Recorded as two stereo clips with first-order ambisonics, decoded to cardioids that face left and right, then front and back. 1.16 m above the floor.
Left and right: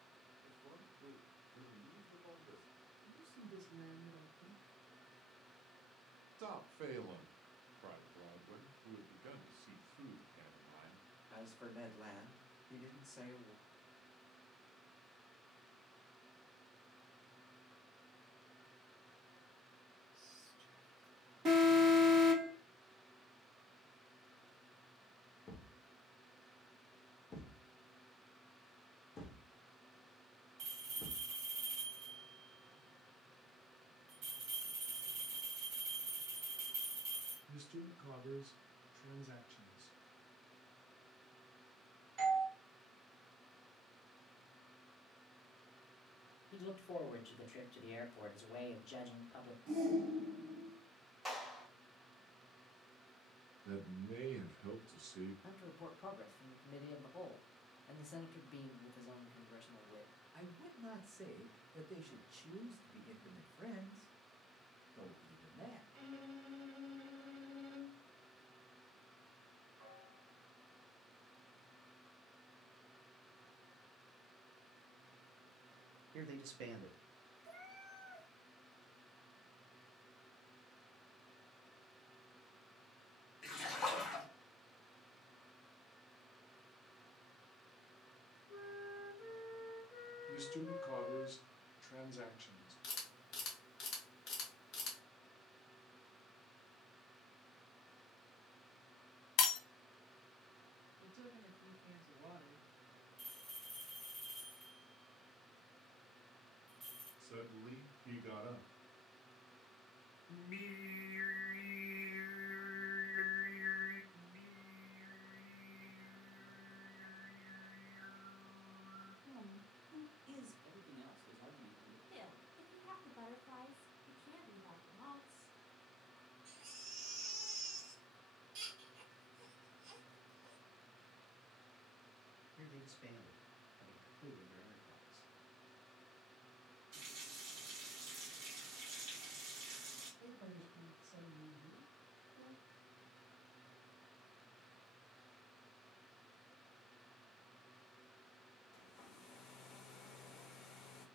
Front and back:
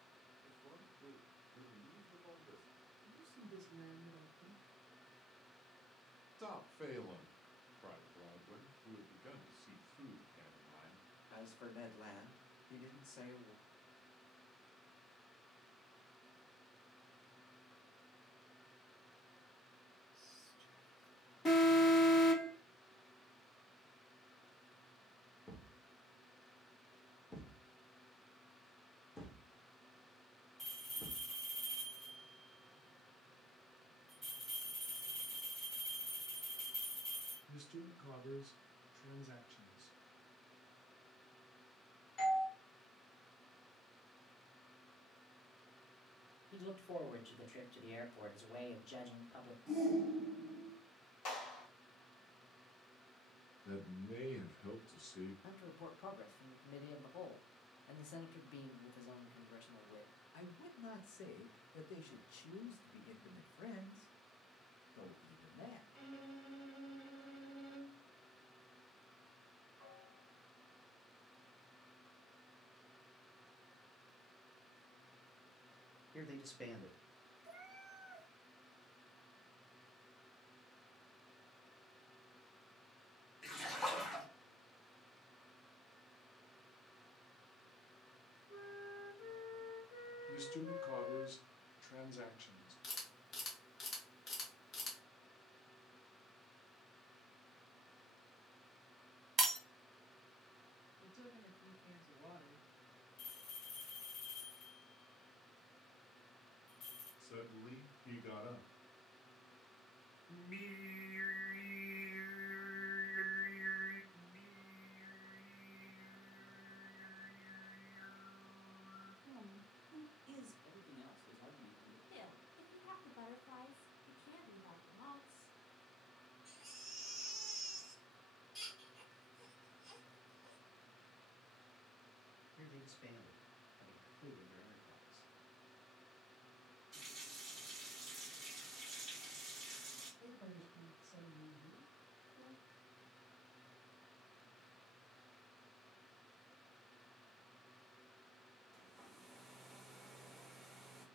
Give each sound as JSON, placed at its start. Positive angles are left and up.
{"t": 0.4, "sound": "a man speaking", "azimuth_deg": -105, "distance_m": 1.5}
{"t": 3.0, "sound": "a man speaking", "azimuth_deg": -125, "distance_m": 1.1}
{"t": 6.4, "sound": "a man speaking", "azimuth_deg": -85, "distance_m": 0.6}
{"t": 11.3, "sound": "a man speaking", "azimuth_deg": 5, "distance_m": 0.9}
{"t": 20.1, "sound": "whispering", "azimuth_deg": -90, "distance_m": 1.6}
{"t": 21.4, "sound": "an alarm", "azimuth_deg": -55, "distance_m": 1.1}
{"t": 25.5, "sound": "a thud", "azimuth_deg": 75, "distance_m": 0.7}
{"t": 30.6, "sound": "a bell", "azimuth_deg": -90, "distance_m": 1.6}
{"t": 37.5, "sound": "a man speaking", "azimuth_deg": -105, "distance_m": 1.6}
{"t": 42.2, "sound": "a doorbell", "azimuth_deg": -55, "distance_m": 0.9}
{"t": 46.5, "sound": "a man speaking", "azimuth_deg": 45, "distance_m": 0.8}
{"t": 49.7, "sound": "a shout", "azimuth_deg": -90, "distance_m": 1.6}
{"t": 51.2, "sound": "a clap", "azimuth_deg": -5, "distance_m": 1.3}
{"t": 53.6, "sound": "a man speaking", "azimuth_deg": -60, "distance_m": 0.6}
{"t": 55.4, "sound": "a man speaking", "azimuth_deg": 20, "distance_m": 0.6}
{"t": 60.3, "sound": "a man speaking", "azimuth_deg": -15, "distance_m": 0.6}
{"t": 65.9, "sound": "a violin", "azimuth_deg": -80, "distance_m": 1.4}
{"t": 69.8, "sound": "a piano", "azimuth_deg": -90, "distance_m": 1.8}
{"t": 76.1, "sound": "a man speaking", "azimuth_deg": -85, "distance_m": 0.6}
{"t": 77.4, "sound": "a cat meowing", "azimuth_deg": -145, "distance_m": 1.6}
{"t": 83.4, "sound": "a splash", "azimuth_deg": 60, "distance_m": 0.8}
{"t": 88.5, "sound": "a flute", "azimuth_deg": 10, "distance_m": 1.1}
{"t": 90.3, "sound": "a man speaking", "azimuth_deg": 20, "distance_m": 0.6}
{"t": 92.8, "sound": "a camera shutter", "azimuth_deg": 55, "distance_m": 0.9}
{"t": 99.4, "sound": "breaking glass", "azimuth_deg": 115, "distance_m": 0.5}
{"t": 101.0, "sound": "a woman speaking", "azimuth_deg": -95, "distance_m": 1.1}
{"t": 103.2, "sound": "a bell", "azimuth_deg": -15, "distance_m": 0.7}
{"t": 107.2, "sound": "a man speaking", "azimuth_deg": -40, "distance_m": 1.0}
{"t": 110.3, "sound": "singing", "azimuth_deg": 65, "distance_m": 0.6}
{"t": 114.1, "sound": "singing", "azimuth_deg": -75, "distance_m": 1.3}
{"t": 119.2, "sound": "a woman speaking", "azimuth_deg": -130, "distance_m": 1.4}
{"t": 120.6, "sound": "a man speaking", "azimuth_deg": -50, "distance_m": 0.8}
{"t": 122.1, "sound": "a woman speaking", "azimuth_deg": 5, "distance_m": 0.6}
{"t": 126.5, "sound": "a baby crying", "azimuth_deg": -80, "distance_m": 1.4}
{"t": 132.6, "sound": "a man speaking", "azimuth_deg": -10, "distance_m": 1.3}
{"t": 136.9, "sound": "a running tap", "azimuth_deg": -100, "distance_m": 1.3}
{"t": 140.2, "sound": "a man speaking", "azimuth_deg": -95, "distance_m": 1.6}
{"t": 148.7, "sound": "a hair dryer", "azimuth_deg": 95, "distance_m": 0.5}